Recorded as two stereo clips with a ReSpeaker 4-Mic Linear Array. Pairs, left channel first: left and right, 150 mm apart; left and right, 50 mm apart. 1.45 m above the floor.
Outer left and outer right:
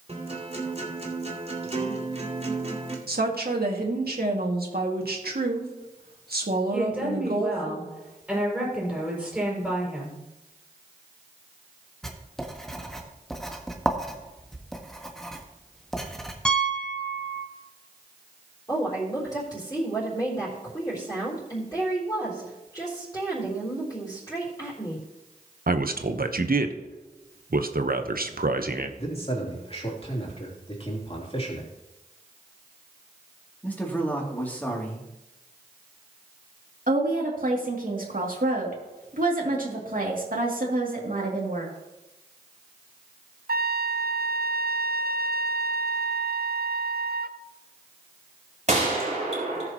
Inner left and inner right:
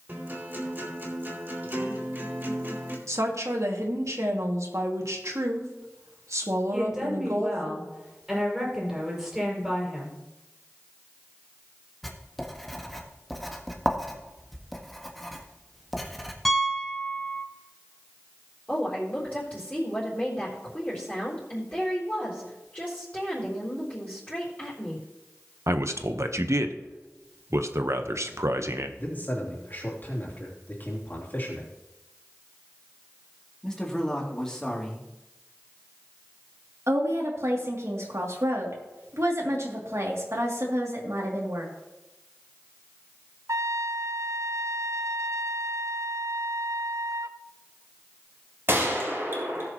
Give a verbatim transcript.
Such are the hidden channels by which truth, swallowed up in the gulf. He had done me well, and I reckoned I would stand by him. Oh, I looked up to see what had made that queer sound, and there he was, just standing and looking straight at me. I was told that you did, was the rather surprising end. Then suddenly, a short time after, they came upon a fisherman. Mister Verloc was sorry. Oh, we had a place in King's Cross Road. It wasn't much of a place, but I suppose it might have been worth.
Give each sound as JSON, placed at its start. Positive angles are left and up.
{"t": 0.1, "sound": "a guitar", "side_deg": -40, "distance_m": 2.5}
{"t": 3.1, "sound": "a woman speaking", "side_deg": -80, "distance_m": 2.0}
{"t": 6.7, "sound": "a woman speaking", "side_deg": -10, "distance_m": 6.0}
{"t": 12.0, "sound": "writing", "side_deg": 5, "distance_m": 1.5}
{"t": 16.4, "sound": "a piano", "side_deg": 5, "distance_m": 3.0}
{"t": 18.7, "sound": "a woman speaking", "side_deg": 20, "distance_m": 4.0}
{"t": 25.7, "sound": "a man speaking", "side_deg": -70, "distance_m": 1.0}
{"t": 29.0, "sound": "a man speaking", "side_deg": 40, "distance_m": 3.5}
{"t": 33.6, "sound": "a man speaking", "side_deg": 10, "distance_m": 3.0}
{"t": 36.9, "sound": "a woman speaking", "side_deg": -60, "distance_m": 2.5}
{"t": 43.5, "sound": "a trumpet", "side_deg": -80, "distance_m": 0.5}
{"t": 48.7, "sound": "a gunshot", "side_deg": -45, "distance_m": 4.0}